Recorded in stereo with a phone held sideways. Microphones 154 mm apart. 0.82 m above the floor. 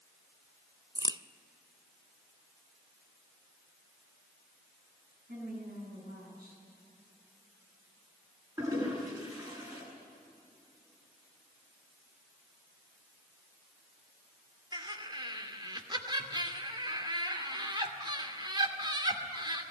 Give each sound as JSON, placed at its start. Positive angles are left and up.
{"t": 0.9, "sound": "a crack", "side_deg": -30, "distance_m": 0.6}
{"t": 5.3, "sound": "a woman speaking", "side_deg": -80, "distance_m": 7.5}
{"t": 8.6, "sound": "a toilet flushing", "side_deg": -25, "distance_m": 9.0}
{"t": 14.7, "sound": "laughter", "side_deg": -30, "distance_m": 2.5}